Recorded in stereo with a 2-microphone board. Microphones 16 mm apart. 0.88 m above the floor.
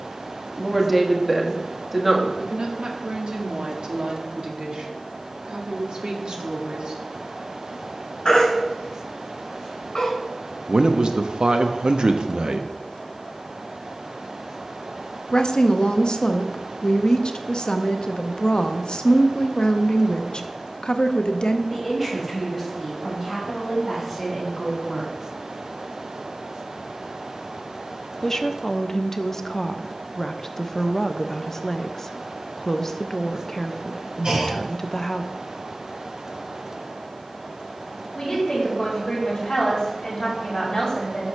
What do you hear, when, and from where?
0.6 s a woman speaking: 10° right (ahead or behind), 1.2 m
2.4 s a woman speaking: 75° right (ahead or behind), 1.4 m
8.2 s a baby crying: 55° left (ahead or behind), 4.5 m
10.7 s a man speaking: 70° right (ahead or behind), 0.8 m
15.3 s a woman speaking: 70° left (ahead or behind), 0.7 m
21.7 s a woman speaking: 10° right (ahead or behind), 4 m
28.2 s a woman speaking: 25° left (ahead or behind), 0.5 m
34.2 s a clunk: 75° right (ahead or behind), 4 m
38.1 s a woman speaking: 45° left (ahead or behind), 4.5 m